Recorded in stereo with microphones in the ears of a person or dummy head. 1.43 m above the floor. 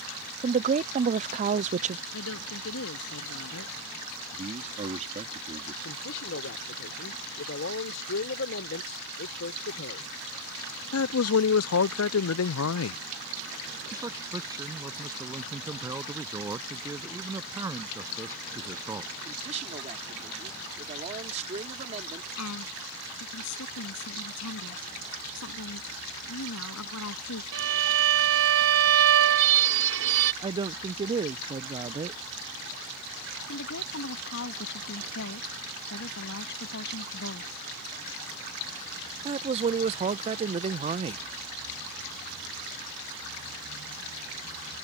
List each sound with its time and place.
0.4 s a woman speaking: 35° right (ahead or behind)
2.1 s a woman speaking: 75° left (ahead or behind)
4.3 s a man speaking: 35° right (ahead or behind)
5.8 s a man speaking: 65° left (ahead or behind)
10.9 s a man speaking: 65° left (ahead or behind)
13.9 s a man speaking: 20° right (ahead or behind)
19.2 s a man speaking: 35° right (ahead or behind)
22.4 s a woman speaking: 90° left
27.5 s a violin: 75° right (ahead or behind)
30.4 s a woman speaking: 25° right (ahead or behind)
33.5 s a woman speaking: 60° left (ahead or behind)
39.2 s a man speaking: 30° right (ahead or behind)